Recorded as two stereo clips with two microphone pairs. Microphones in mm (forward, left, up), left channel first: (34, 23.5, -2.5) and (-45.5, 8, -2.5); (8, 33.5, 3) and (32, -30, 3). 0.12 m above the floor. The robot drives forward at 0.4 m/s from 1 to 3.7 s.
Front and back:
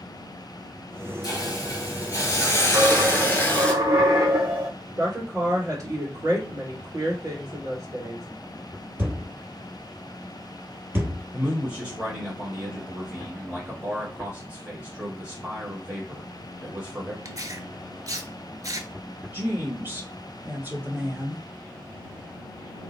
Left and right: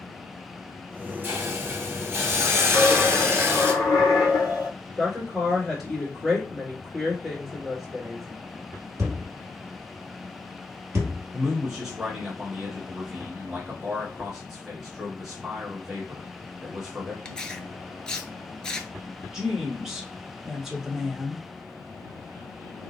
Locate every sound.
1.2 s a hiss: 20° right, 1.7 m; by 3.7 s 55° right, 1.1 m
2.7 s a dropped coin: 140° left, 1.5 m; by 4.7 s 145° left, 1.8 m
5.0 s a woman speaking: 160° right, 2 m
9.0 s a thud: 110° right, 1.3 m
11.3 s a man speaking: 135° right, 1.3 m
17.2 s tearing paper: 175° right, 0.6 m
19.3 s a woman speaking: 145° right, 1.4 m